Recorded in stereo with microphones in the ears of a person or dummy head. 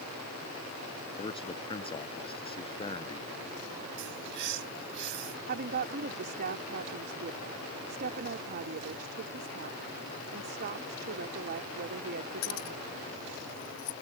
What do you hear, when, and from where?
1.2 s a man speaking: 25° left (ahead or behind)
4.0 s a bird: 65° right (ahead or behind)
5.5 s a woman speaking: 50° right (ahead or behind)
12.4 s keys jangling: 85° left